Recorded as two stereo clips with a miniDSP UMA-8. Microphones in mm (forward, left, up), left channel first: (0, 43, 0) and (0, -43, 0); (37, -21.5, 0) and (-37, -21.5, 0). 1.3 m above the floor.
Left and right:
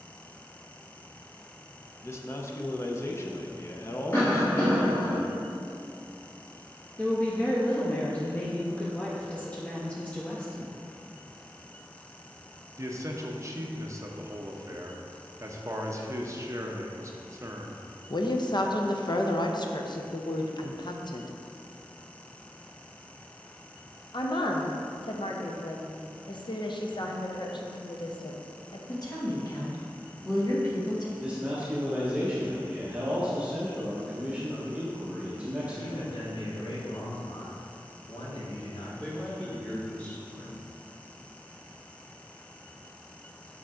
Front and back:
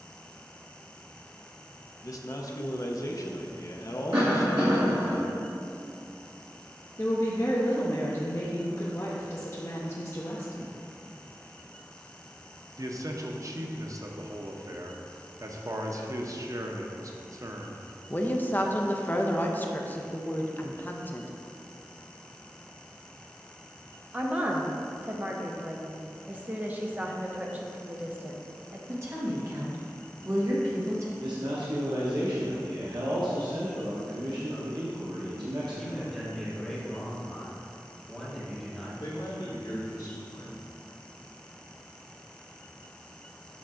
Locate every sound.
2.0 s a man speaking: 35° left, 0.6 m
4.1 s a cough: 150° left, 1.4 m
7.0 s a woman speaking: 20° left, 0.6 m
12.8 s a man speaking: 140° right, 0.6 m
18.1 s a woman speaking: 60° left, 0.5 m
24.1 s a woman speaking: 115° left, 0.7 m
28.9 s a woman speaking: 130° left, 1.3 m
31.2 s a man speaking: 165° right, 0.9 m
35.7 s a man speaking: 90° left, 1.4 m
39.0 s a man speaking: 15° left, 1.6 m